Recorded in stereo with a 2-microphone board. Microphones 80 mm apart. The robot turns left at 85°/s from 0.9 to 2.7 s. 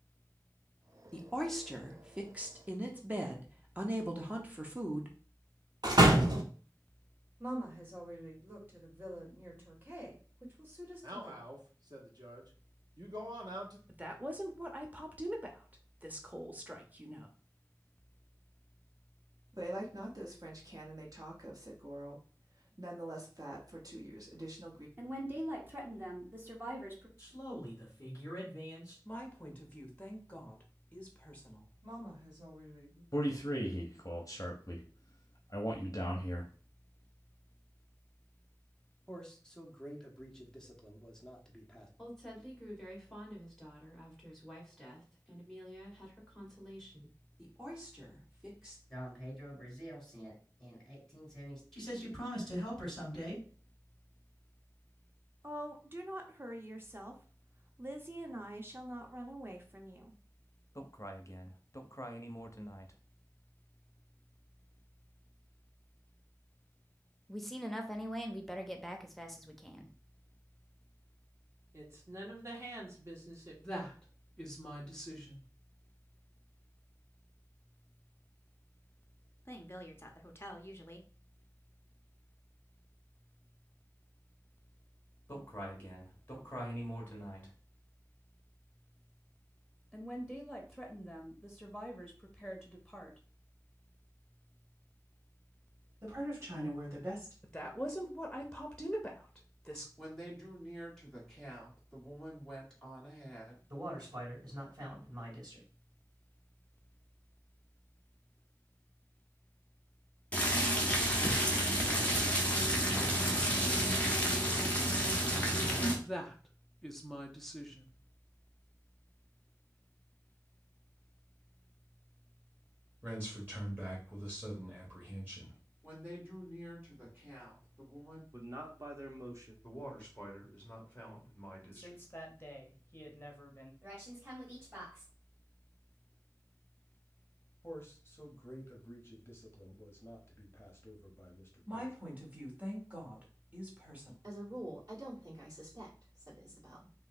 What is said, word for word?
The oyster, fixed in its bed, unable to hunt for food. Mama has already looked at a villa near Torquay, which will suit us. Now, Alf, said the judge, you go on out. But that wasn't what I popped in about, this coal strike, you know. They like not those French cannon they talk of, said Goro. Nonetheless, that for two years, additional Greek. And when daylight threatened them, the survivors. Slowly the figure advanced. My point of view, thank God, is personal. Mama has already. forty-three, he called sharply. I want you down here. Of course, so great a breach of discipline was not to be passed. Old Sedley grew very fond of his daughter after his wife's death, and Amelia had her consolation. The oyster fixed. Don Pedro Brazil sent in eighteen seventy. She says you promised to help her someday. Oh, do not hurry yourself. Lizzie and I shall not run away from you. Don't cry again. Don't cry any more tonight. We've seen enough anyway, and we'd better get back as fast as we can. It's none of the hand's business if that is my decision. Playing billiards at the hotel, usually. Don't cry again. Don't cry any more tonight. And when daylight threatened them, the survivors prepared to depart. The part of China where the best... But that wasn't what I popped in about. This... When they drew near to the camp, the woman went on ahead. The water spider is not found in my district. That is my decision. Ransford turned back with a sudden apprehension. When they drew near to the camp, the woman would not by their motion. The water spider is not found in my district. Since that day, he had never been. Rations come with each box. Of course, so great a breach of discipline was not to be passed over by Mister My Burke. Point of view, thank God, is personal. As a rule, I don't think I suspect, said Isabel.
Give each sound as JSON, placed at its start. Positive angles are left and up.
{"t": 1.1, "sound": "a woman speaking", "side_deg": 15, "distance_m": 0.8}
{"t": 5.8, "sound": "a door slam", "side_deg": -65, "distance_m": 0.9}
{"t": 7.4, "sound": "a woman speaking", "side_deg": -30, "distance_m": 1.6}
{"t": 11.0, "sound": "a man speaking", "side_deg": -60, "distance_m": 1.2}
{"t": 13.9, "sound": "a woman speaking", "side_deg": -20, "distance_m": 0.8}
{"t": 19.5, "sound": "a woman speaking", "side_deg": -55, "distance_m": 1.3}
{"t": 25.0, "sound": "a woman speaking", "side_deg": -25, "distance_m": 1.2}
{"t": 27.2, "sound": "a man speaking", "side_deg": 40, "distance_m": 2.5}
{"t": 29.1, "sound": "a woman speaking", "side_deg": 20, "distance_m": 1.0}
{"t": 31.8, "sound": "a woman speaking", "side_deg": -75, "distance_m": 2.0}
{"t": 33.1, "sound": "a man speaking", "side_deg": 50, "distance_m": 0.7}
{"t": 39.1, "sound": "a man speaking", "side_deg": 10, "distance_m": 1.1}
{"t": 42.0, "sound": "a woman speaking", "side_deg": 5, "distance_m": 2.0}
{"t": 47.4, "sound": "a woman speaking", "side_deg": -5, "distance_m": 1.8}
{"t": 48.9, "sound": "a man speaking", "side_deg": 10, "distance_m": 3.0}
{"t": 51.7, "sound": "a man speaking", "side_deg": 10, "distance_m": 3.0}
{"t": 55.4, "sound": "a woman speaking", "side_deg": -30, "distance_m": 0.8}
{"t": 60.8, "sound": "a man speaking", "side_deg": 40, "distance_m": 0.7}
{"t": 67.3, "sound": "a woman speaking", "side_deg": 0, "distance_m": 0.7}
{"t": 71.7, "sound": "a woman speaking", "side_deg": -40, "distance_m": 1.3}
{"t": 73.6, "sound": "a woman speaking", "side_deg": 10, "distance_m": 1.3}
{"t": 79.5, "sound": "a woman speaking", "side_deg": 30, "distance_m": 0.8}
{"t": 85.3, "sound": "a man speaking", "side_deg": 25, "distance_m": 1.5}
{"t": 89.9, "sound": "a woman speaking", "side_deg": -5, "distance_m": 0.8}
{"t": 96.0, "sound": "a woman speaking", "side_deg": -35, "distance_m": 1.9}
{"t": 97.4, "sound": "a woman speaking", "side_deg": 10, "distance_m": 0.6}
{"t": 100.0, "sound": "a woman speaking", "side_deg": 5, "distance_m": 1.9}
{"t": 103.7, "sound": "a man speaking", "side_deg": -65, "distance_m": 3.0}
{"t": 110.3, "sound": "boiling", "side_deg": 20, "distance_m": 1.1}
{"t": 116.0, "sound": "a woman speaking", "side_deg": 5, "distance_m": 0.8}
{"t": 123.0, "sound": "a man speaking", "side_deg": -25, "distance_m": 1.3}
{"t": 125.8, "sound": "a woman speaking", "side_deg": -15, "distance_m": 1.7}
{"t": 128.3, "sound": "a man speaking", "side_deg": -40, "distance_m": 1.0}
{"t": 129.6, "sound": "a man speaking", "side_deg": 20, "distance_m": 1.8}
{"t": 131.7, "sound": "a man speaking", "side_deg": 30, "distance_m": 1.0}
{"t": 133.8, "sound": "a woman speaking", "side_deg": -30, "distance_m": 1.4}
{"t": 137.6, "sound": "a man speaking", "side_deg": 30, "distance_m": 1.1}
{"t": 141.7, "sound": "a woman speaking", "side_deg": -20, "distance_m": 1.7}
{"t": 144.2, "sound": "a woman speaking", "side_deg": -55, "distance_m": 2.0}